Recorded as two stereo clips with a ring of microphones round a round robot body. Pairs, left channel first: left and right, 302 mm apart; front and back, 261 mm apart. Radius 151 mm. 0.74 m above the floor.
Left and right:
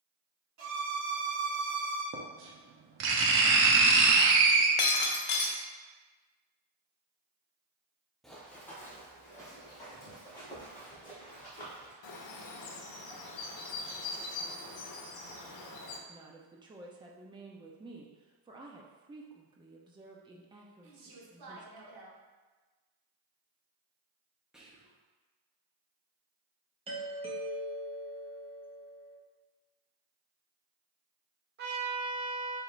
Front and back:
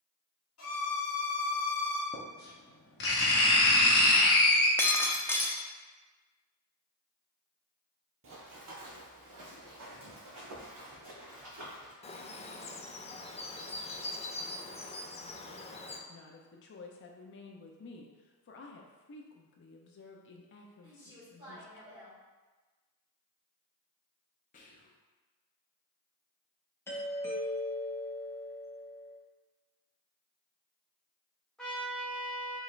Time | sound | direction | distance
0.6 | a violin | 45° right | 1.7 m
2.1 | writing | 45° right | 0.7 m
4.8 | breaking glass | 80° left | 0.7 m
8.2 | running footsteps | straight behind | 1.0 m
12.0 | a bird | 65° left | 0.6 m
16.1 | a woman speaking | 20° right | 0.5 m
20.8 | a woman speaking | 105° right | 1.7 m
24.5 | whispering | 5° right | 0.6 m
26.9 | a doorbell | 65° right | 0.9 m
31.6 | a trumpet | 85° right | 0.9 m